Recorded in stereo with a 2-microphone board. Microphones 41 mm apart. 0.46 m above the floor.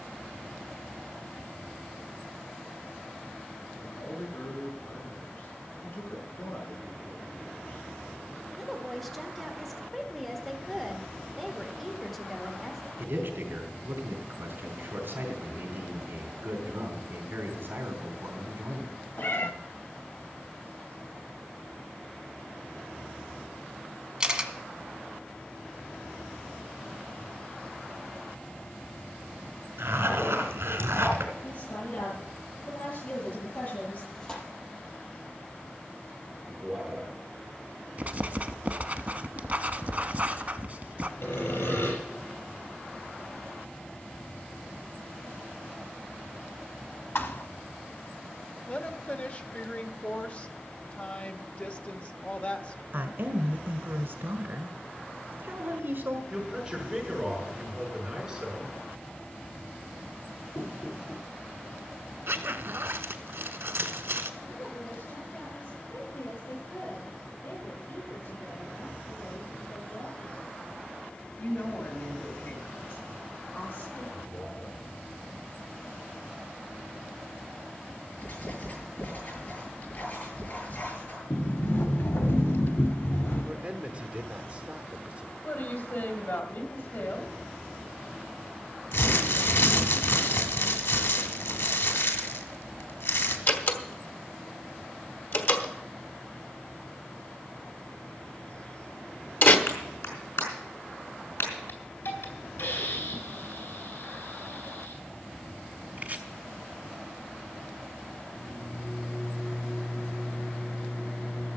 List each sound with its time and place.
3.8 s a man speaking: 55° left (ahead or behind), 5 m
8.5 s a woman speaking: 5° left (ahead or behind), 1.5 m
13.0 s a man speaking: 60° right (ahead or behind), 3 m
19.2 s a cat meowing: 60° left (ahead or behind), 0.7 m
24.2 s a camera shutter: 20° right (ahead or behind), 1.3 m
29.8 s a zipper: 80° right, 2 m
31.4 s a woman speaking: 55° left (ahead or behind), 7.5 m
34.1 s tearing paper: 25° left (ahead or behind), 5 m
36.5 s a man speaking: centre (ahead or behind), 5 m
38.0 s writing: 40° right (ahead or behind), 0.7 m
41.2 s sawing: 85° left, 7 m
47.1 s a thud: 65° left (ahead or behind), 0.8 m
48.7 s a woman speaking: 35° left (ahead or behind), 1.0 m
52.9 s a woman speaking: 60° right (ahead or behind), 1.5 m
56.3 s a man speaking: 10° right (ahead or behind), 6.5 m
60.5 s knocking: 65° left (ahead or behind), 4 m
62.3 s a zipper: 75° right (ahead or behind), 0.8 m
64.4 s a woman speaking: 70° left (ahead or behind), 8.5 m
71.4 s a woman speaking: 55° left (ahead or behind), 2.5 m
74.1 s a man speaking: 70° left (ahead or behind), 5.5 m
78.2 s writing: 45° left (ahead or behind), 8 m
81.3 s a sliding door: 80° left, 1.5 m
83.5 s a man speaking: 35° right (ahead or behind), 1.0 m
85.4 s a woman speaking: 60° left (ahead or behind), 2 m
88.9 s crumpling: 80° left, 1.8 m
93.5 s a door slam: 50° left (ahead or behind), 1.3 m
99.7 s a clap: 75° left (ahead or behind), 5 m
101.7 s a hiss: 70° left (ahead or behind), 3.5 m
106.0 s chopping: 45° right (ahead or behind), 1.6 m
108.3 s a microwave: 80° left, 5 m